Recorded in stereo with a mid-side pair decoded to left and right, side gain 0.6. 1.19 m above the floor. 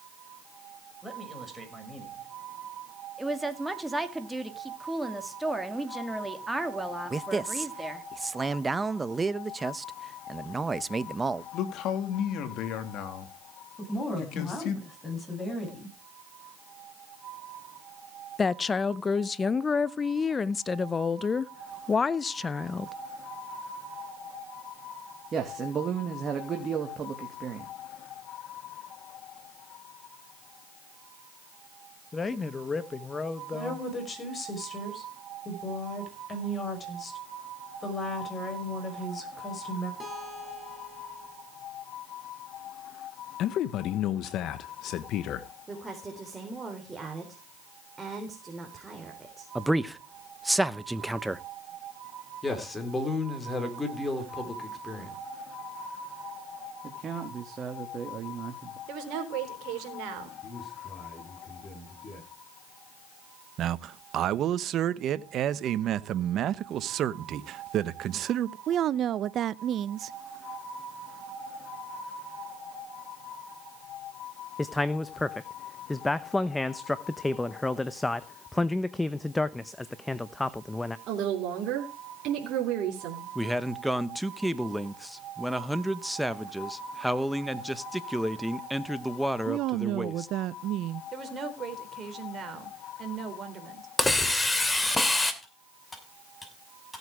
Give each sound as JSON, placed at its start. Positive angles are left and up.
{"t": 1.0, "sound": "a man speaking", "azimuth_deg": -15, "distance_m": 7.0}
{"t": 3.2, "sound": "a woman speaking", "azimuth_deg": -5, "distance_m": 2.5}
{"t": 7.1, "sound": "a man speaking", "azimuth_deg": -20, "distance_m": 0.8}
{"t": 11.5, "sound": "a man speaking", "azimuth_deg": 60, "distance_m": 2.5}
{"t": 13.8, "sound": "a woman speaking", "azimuth_deg": 20, "distance_m": 8.0}
{"t": 18.4, "sound": "a woman speaking", "azimuth_deg": 25, "distance_m": 0.6}
{"t": 25.3, "sound": "a man speaking", "azimuth_deg": -40, "distance_m": 2.5}
{"t": 32.1, "sound": "a man speaking", "azimuth_deg": 25, "distance_m": 1.6}
{"t": 33.5, "sound": "a woman speaking", "azimuth_deg": 30, "distance_m": 5.5}
{"t": 40.0, "sound": "a guitar", "azimuth_deg": 25, "distance_m": 9.0}
{"t": 43.4, "sound": "a man speaking", "azimuth_deg": 60, "distance_m": 1.1}
{"t": 45.7, "sound": "a woman speaking", "azimuth_deg": -20, "distance_m": 3.5}
{"t": 49.5, "sound": "a man speaking", "azimuth_deg": -5, "distance_m": 1.0}
{"t": 52.4, "sound": "a man speaking", "azimuth_deg": 15, "distance_m": 4.0}
{"t": 56.8, "sound": "a man speaking", "azimuth_deg": -35, "distance_m": 2.0}
{"t": 58.9, "sound": "a woman speaking", "azimuth_deg": -70, "distance_m": 4.5}
{"t": 60.4, "sound": "a man speaking", "azimuth_deg": 30, "distance_m": 9.0}
{"t": 63.6, "sound": "a man speaking", "azimuth_deg": -50, "distance_m": 1.0}
{"t": 68.7, "sound": "a woman speaking", "azimuth_deg": -50, "distance_m": 0.7}
{"t": 74.6, "sound": "a man speaking", "azimuth_deg": 10, "distance_m": 0.8}
{"t": 81.1, "sound": "a woman speaking", "azimuth_deg": -60, "distance_m": 3.5}
{"t": 83.3, "sound": "a man speaking", "azimuth_deg": 0, "distance_m": 1.3}
{"t": 89.5, "sound": "a woman speaking", "azimuth_deg": -65, "distance_m": 0.6}
{"t": 91.1, "sound": "a woman speaking", "azimuth_deg": -35, "distance_m": 3.5}
{"t": 94.0, "sound": "a hiss", "azimuth_deg": 15, "distance_m": 2.5}
{"t": 95.4, "sound": "cutlery clinking", "azimuth_deg": 10, "distance_m": 6.5}